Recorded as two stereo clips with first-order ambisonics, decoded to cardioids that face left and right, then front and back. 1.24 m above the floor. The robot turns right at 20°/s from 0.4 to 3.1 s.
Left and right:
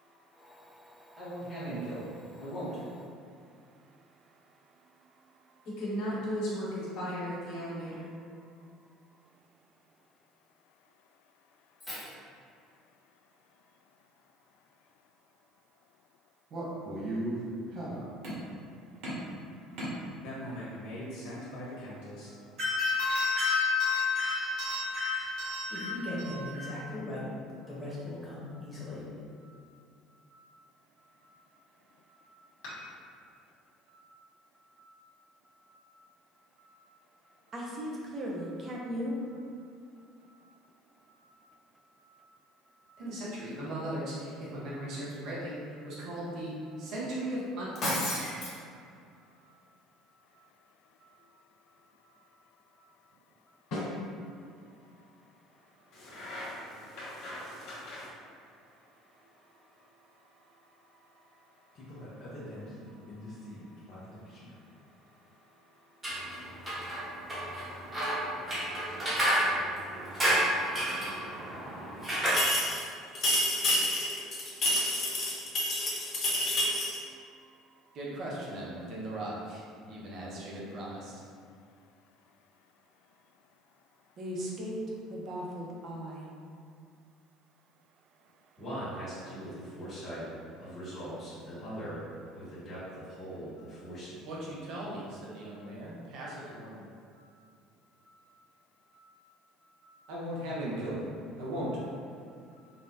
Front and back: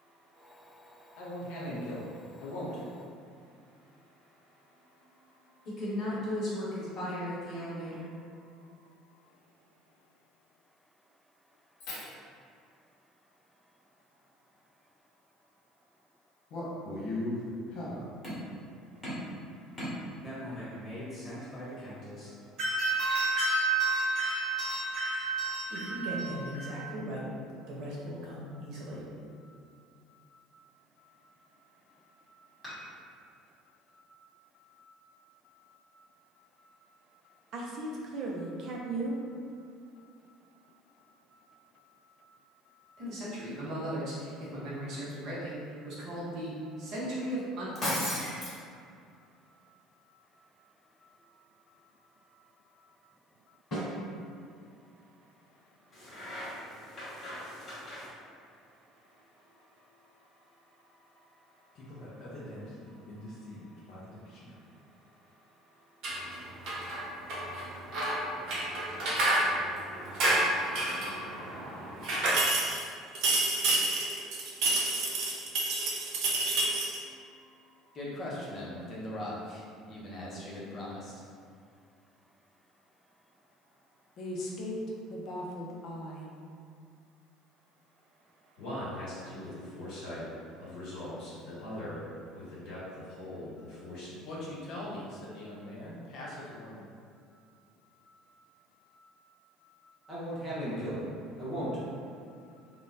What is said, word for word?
I won't have him killed. I won't. He could not do his work as buyer at the elevator. What will you have? That will have made sense by the Countess. If you get them exactly right, the rest will come easily. I see it clearly, can't you? tenth century, among others, if my memory serves me rightly, was called the Century of Un- People have evidently been deceived by the dictionary. She had crushed him within the rock, even as she had promised. They escaped the baffled eye. One has to do with the foresight of results, the other with the depth of hold that forces. What you tell me, said the young man, pass it around. I won't have him killed. I won't.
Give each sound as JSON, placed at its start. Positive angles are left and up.
{"t": 1.2, "sound": "a man speaking", "azimuth_deg": -5, "distance_m": 1.1}
{"t": 5.7, "sound": "a woman speaking", "azimuth_deg": 55, "distance_m": 1.6}
{"t": 11.8, "sound": "keys jangling", "azimuth_deg": 0, "distance_m": 1.2}
{"t": 16.5, "sound": "a man speaking", "azimuth_deg": -35, "distance_m": 1.0}
{"t": 18.2, "sound": "hammering", "azimuth_deg": -70, "distance_m": 1.1}
{"t": 20.2, "sound": "a man speaking", "azimuth_deg": 70, "distance_m": 1.7}
{"t": 22.6, "sound": "a doorbell", "azimuth_deg": -125, "distance_m": 1.9}
{"t": 25.7, "sound": "a man speaking", "azimuth_deg": 165, "distance_m": 0.9}
{"t": 32.6, "sound": "dishes clattering", "azimuth_deg": 80, "distance_m": 1.5}
{"t": 37.5, "sound": "a woman speaking", "azimuth_deg": -150, "distance_m": 0.5}
{"t": 43.0, "sound": "a man speaking", "azimuth_deg": -135, "distance_m": 1.1}
{"t": 47.8, "sound": "breaking glass", "azimuth_deg": 60, "distance_m": 1.1}
{"t": 53.7, "sound": "a snare drum", "azimuth_deg": 60, "distance_m": 1.9}
{"t": 55.9, "sound": "a crack", "azimuth_deg": 65, "distance_m": 1.6}
{"t": 61.8, "sound": "a man speaking", "azimuth_deg": 45, "distance_m": 0.6}
{"t": 66.0, "sound": "scissors", "azimuth_deg": -165, "distance_m": 1.0}
{"t": 72.2, "sound": "a clink", "azimuth_deg": 145, "distance_m": 0.7}
{"t": 78.0, "sound": "a man speaking", "azimuth_deg": -55, "distance_m": 0.7}
{"t": 84.2, "sound": "a woman speaking", "azimuth_deg": -40, "distance_m": 0.6}
{"t": 88.6, "sound": "a man speaking", "azimuth_deg": 20, "distance_m": 1.8}
{"t": 94.2, "sound": "a man speaking", "azimuth_deg": -50, "distance_m": 0.9}
{"t": 100.1, "sound": "a man speaking", "azimuth_deg": -90, "distance_m": 1.0}